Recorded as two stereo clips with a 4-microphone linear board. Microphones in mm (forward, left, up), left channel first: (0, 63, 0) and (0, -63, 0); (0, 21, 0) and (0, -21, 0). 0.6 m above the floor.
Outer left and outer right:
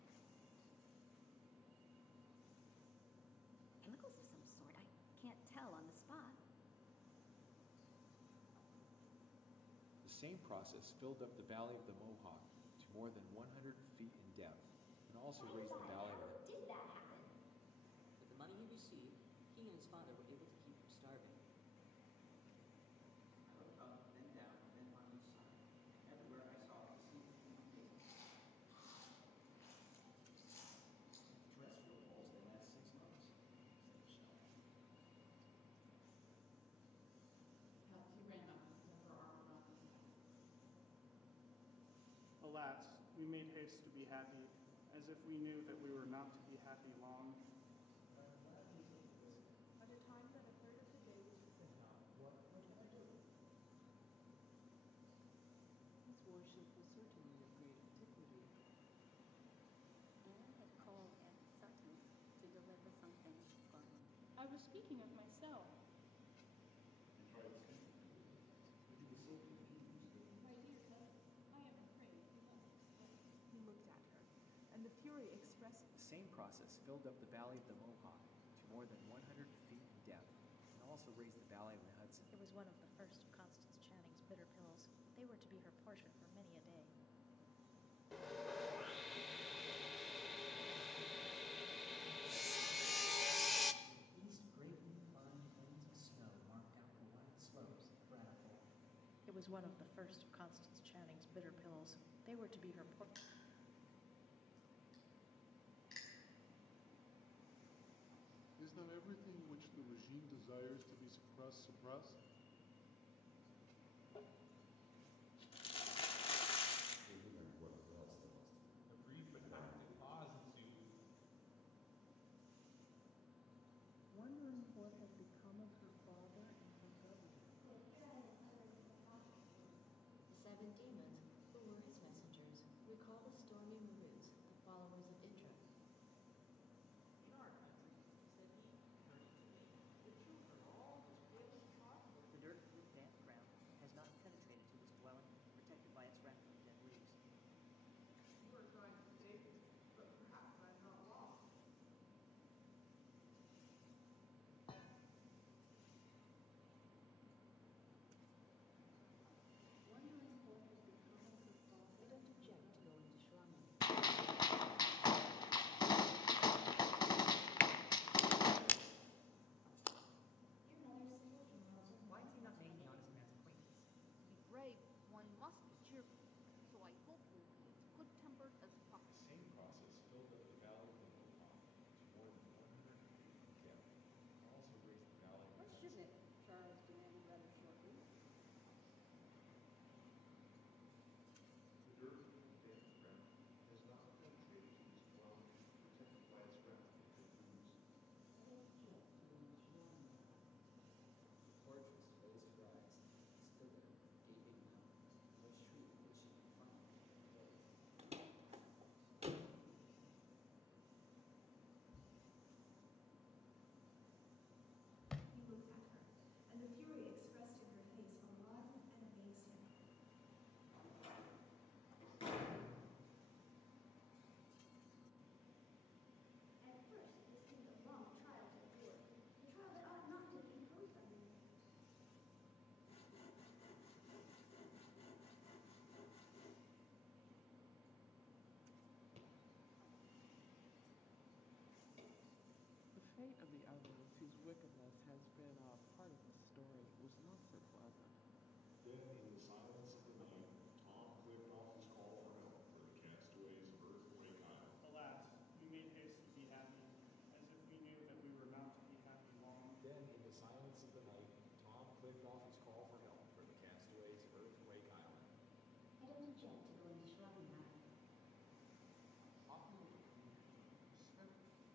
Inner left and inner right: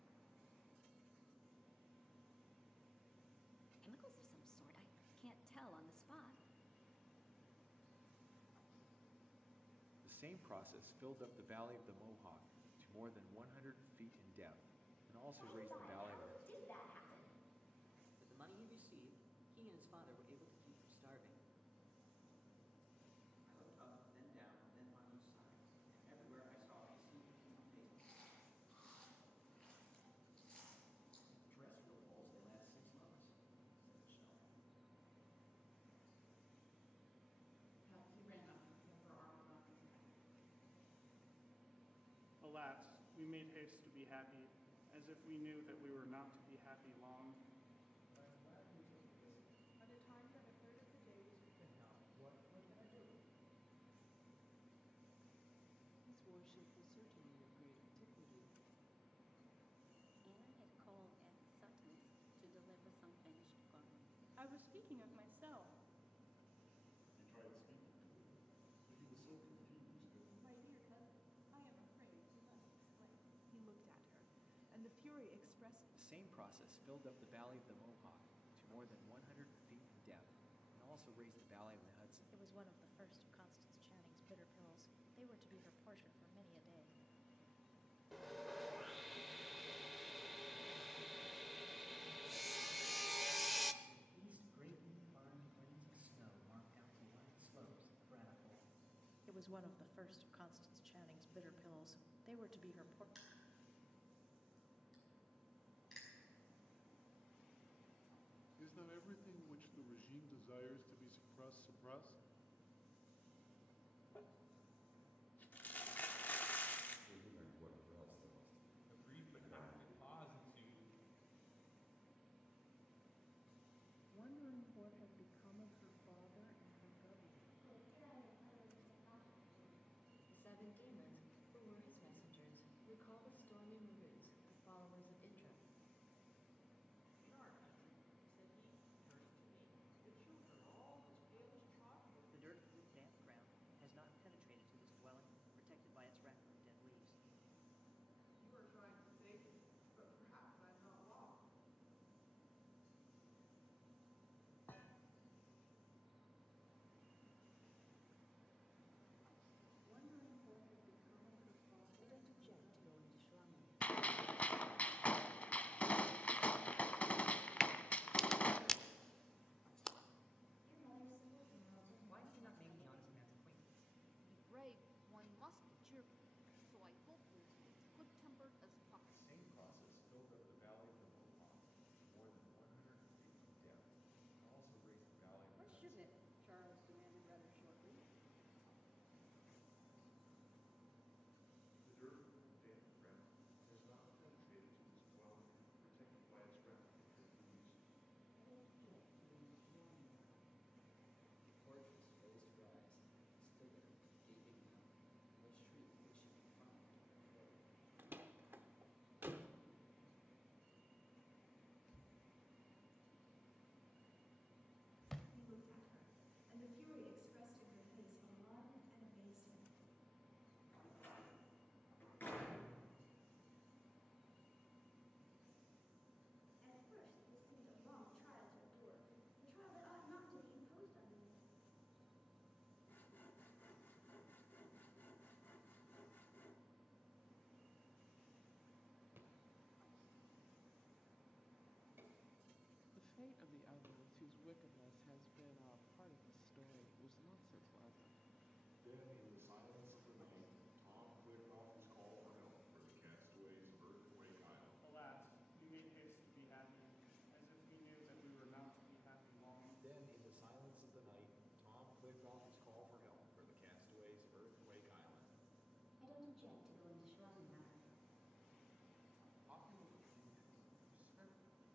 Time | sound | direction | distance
3.8 | a woman speaking | 15° left (ahead or behind) | 0.7 m
10.0 | a man speaking | 45° right (ahead or behind) | 0.7 m
15.3 | a woman speaking | 50° left (ahead or behind) | 4.5 m
18.2 | a man speaking | 40° right (ahead or behind) | 1.5 m
23.5 | a man speaking | 20° right (ahead or behind) | 6 m
28.0 | chewing | 25° left (ahead or behind) | 7 m
31.3 | a man speaking | 50° left (ahead or behind) | 4.5 m
37.9 | a woman speaking | 45° left (ahead or behind) | 9 m
42.4 | a man speaking | 35° right (ahead or behind) | 1.2 m
48.1 | a man speaking | 70° left (ahead or behind) | 3 m
49.8 | a woman speaking | 30° left (ahead or behind) | 1.1 m
51.6 | a man speaking | 65° right (ahead or behind) | 2.5 m
56.1 | a woman speaking | 15° left (ahead or behind) | 0.8 m
60.2 | a woman speaking | 20° right (ahead or behind) | 0.9 m
64.4 | a woman speaking | 45° right (ahead or behind) | 1.1 m
67.2 | a man speaking | 15° left (ahead or behind) | 5.5 m
70.4 | a woman speaking | 75° right (ahead or behind) | 3.5 m
73.5 | a woman speaking | 25° right (ahead or behind) | 0.6 m
75.9 | a man speaking | 25° right (ahead or behind) | 0.8 m
82.3 | a woman speaking | centre (ahead or behind) | 0.6 m
88.1 | sawing | centre (ahead or behind) | 0.7 m
93.8 | a man speaking | 35° right (ahead or behind) | 3 m
99.3 | a woman speaking | 10° right (ahead or behind) | 1.0 m
103.2 | crushing | 5° left (ahead or behind) | 5.5 m
108.6 | a man speaking | 35° left (ahead or behind) | 0.9 m
114.2 | crumpling | 45° left (ahead or behind) | 1.3 m
117.1 | a man speaking | 50° right (ahead or behind) | 1.9 m
118.9 | a man speaking | 35° left (ahead or behind) | 2.5 m
124.1 | a woman speaking | 35° left (ahead or behind) | 1.0 m
127.6 | a woman speaking | 45° left (ahead or behind) | 7.5 m
130.3 | a woman speaking | 45° left (ahead or behind) | 2 m
137.2 | a man speaking | 30° left (ahead or behind) | 2 m
142.3 | a man speaking | 25° right (ahead or behind) | 0.8 m
148.4 | a woman speaking | 20° left (ahead or behind) | 5.5 m
154.7 | a thud | 45° left (ahead or behind) | 1.5 m
159.8 | a woman speaking | 25° right (ahead or behind) | 1.9 m
162.0 | a woman speaking | 5° left (ahead or behind) | 1.9 m
163.8 | a gunshot | 35° left (ahead or behind) | 0.6 m
167.6 | a crack | 15° left (ahead or behind) | 0.6 m
170.7 | a woman speaking | 55° left (ahead or behind) | 6 m
172.1 | a man speaking | 25° left (ahead or behind) | 1.8 m
174.2 | a woman speaking | 10° right (ahead or behind) | 0.6 m
179.1 | a man speaking | 75° left (ahead or behind) | 3 m
185.6 | a woman speaking | 30° right (ahead or behind) | 1.3 m
191.8 | a man speaking | 35° left (ahead or behind) | 7.5 m
198.3 | a woman speaking | 60° left (ahead or behind) | 6 m
201.5 | a man speaking | 25° left (ahead or behind) | 3 m
208.0 | a door slam | 55° right (ahead or behind) | 0.8 m
211.9 | a thud | 5° left (ahead or behind) | 0.8 m
215.3 | a woman speaking | 5° right (ahead or behind) | 7.5 m
220.7 | a door slam | 45° left (ahead or behind) | 7 m
226.6 | a woman speaking | 15° left (ahead or behind) | 6.5 m
232.9 | sawing | 50° left (ahead or behind) | 1.1 m
239.2 | a rattle | 65° right (ahead or behind) | 2.5 m
242.9 | a woman speaking | 15° left (ahead or behind) | 0.6 m
248.8 | a man speaking | 75° right (ahead or behind) | 4 m
254.8 | a man speaking | 75° left (ahead or behind) | 3 m
259.8 | a man speaking | 35° right (ahead or behind) | 1.8 m
266.0 | a woman speaking | 5° right (ahead or behind) | 5.5 m
269.5 | a man speaking | 35° right (ahead or behind) | 3 m